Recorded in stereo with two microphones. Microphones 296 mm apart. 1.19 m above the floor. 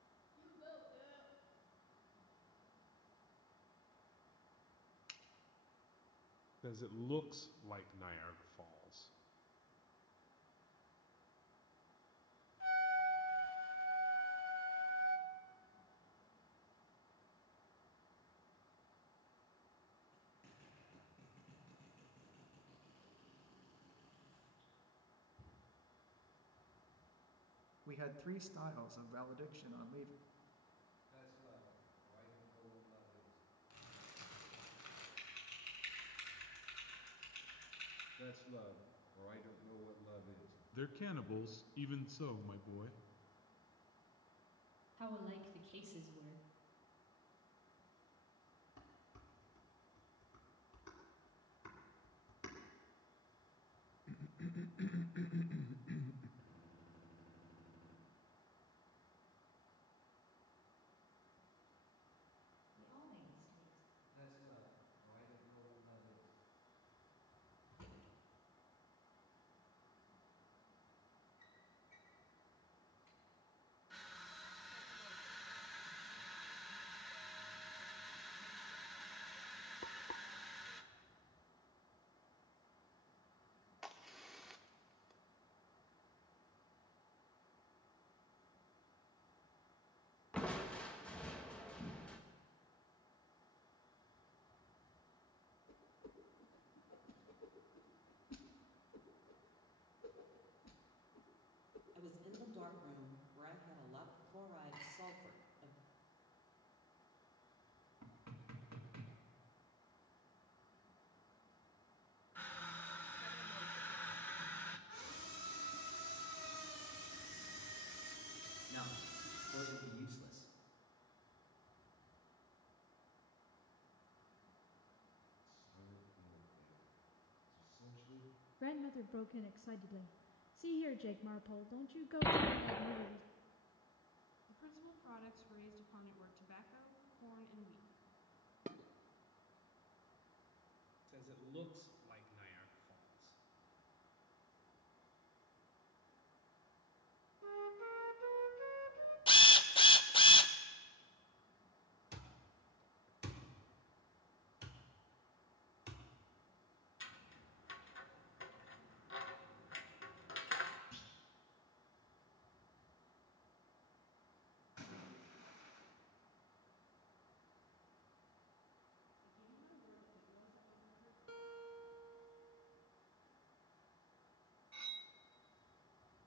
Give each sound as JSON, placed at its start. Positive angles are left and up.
{"t": 0.4, "sound": "a child speaking", "side_deg": 15, "distance_m": 6.5}
{"t": 5.1, "sound": "a finger snap", "side_deg": 60, "distance_m": 0.8}
{"t": 6.6, "sound": "a man speaking", "side_deg": 15, "distance_m": 0.5}
{"t": 12.6, "sound": "a trumpet", "side_deg": -45, "distance_m": 1.5}
{"t": 20.1, "sound": "a zipper", "side_deg": 5, "distance_m": 8.0}
{"t": 25.4, "sound": "a cupboard door", "side_deg": 20, "distance_m": 8.0}
{"t": 27.9, "sound": "a man speaking", "side_deg": -60, "distance_m": 1.0}
{"t": 31.1, "sound": "a man speaking", "side_deg": 5, "distance_m": 8.0}
{"t": 33.7, "sound": "crumpling", "side_deg": 75, "distance_m": 2.5}
{"t": 35.2, "sound": "typing on a keyboard", "side_deg": 70, "distance_m": 5.0}
{"t": 38.2, "sound": "a man speaking", "side_deg": 40, "distance_m": 1.7}
{"t": 40.7, "sound": "a man speaking", "side_deg": 60, "distance_m": 0.7}
{"t": 45.0, "sound": "a woman speaking", "side_deg": -35, "distance_m": 1.6}
{"t": 48.8, "sound": "dishes clattering", "side_deg": 75, "distance_m": 2.5}
{"t": 54.1, "sound": "a cough", "side_deg": 40, "distance_m": 0.7}
{"t": 56.4, "sound": "a gunshot", "side_deg": -25, "distance_m": 4.0}
{"t": 62.8, "sound": "a woman speaking", "side_deg": 40, "distance_m": 6.0}
{"t": 64.1, "sound": "a man speaking", "side_deg": 75, "distance_m": 4.5}
{"t": 67.7, "sound": "a drawer", "side_deg": 80, "distance_m": 5.0}
{"t": 73.9, "sound": "crushing", "side_deg": 0, "distance_m": 1.1}
{"t": 79.8, "sound": "frying", "side_deg": 25, "distance_m": 0.6}
{"t": 83.8, "sound": "a crack", "side_deg": 0, "distance_m": 0.9}
{"t": 90.3, "sound": "crushing", "side_deg": 5, "distance_m": 1.5}
{"t": 95.7, "sound": "a whoosh", "side_deg": 60, "distance_m": 1.7}
{"t": 102.0, "sound": "a woman speaking", "side_deg": -20, "distance_m": 3.0}
{"t": 104.7, "sound": "a clink", "side_deg": 15, "distance_m": 4.5}
{"t": 108.0, "sound": "knocking", "side_deg": -65, "distance_m": 1.8}
{"t": 112.3, "sound": "crushing", "side_deg": 5, "distance_m": 0.9}
{"t": 114.9, "sound": "a scream", "side_deg": 30, "distance_m": 9.5}
{"t": 118.7, "sound": "a man speaking", "side_deg": 80, "distance_m": 3.0}
{"t": 125.5, "sound": "a man speaking", "side_deg": 85, "distance_m": 1.5}
{"t": 128.6, "sound": "a woman speaking", "side_deg": 45, "distance_m": 0.5}
{"t": 132.2, "sound": "a gunshot", "side_deg": 10, "distance_m": 0.8}
{"t": 134.5, "sound": "a woman speaking", "side_deg": 60, "distance_m": 1.4}
{"t": 138.7, "sound": "dishes clattering", "side_deg": -25, "distance_m": 0.7}
{"t": 141.1, "sound": "a man speaking", "side_deg": -40, "distance_m": 1.7}
{"t": 147.4, "sound": "a flute", "side_deg": -65, "distance_m": 0.9}
{"t": 149.3, "sound": "a drill", "side_deg": 15, "distance_m": 0.5}
{"t": 152.1, "sound": "an alarm clock", "side_deg": -35, "distance_m": 1.4}
{"t": 157.0, "sound": "scissors", "side_deg": 45, "distance_m": 0.8}
{"t": 160.9, "sound": "a clunk", "side_deg": 55, "distance_m": 3.0}
{"t": 164.8, "sound": "a splash", "side_deg": 70, "distance_m": 3.0}
{"t": 169.2, "sound": "a woman speaking", "side_deg": 65, "distance_m": 3.0}
{"t": 171.3, "sound": "a guitar", "side_deg": -50, "distance_m": 1.4}
{"t": 174.7, "sound": "cutlery clinking", "side_deg": -60, "distance_m": 0.9}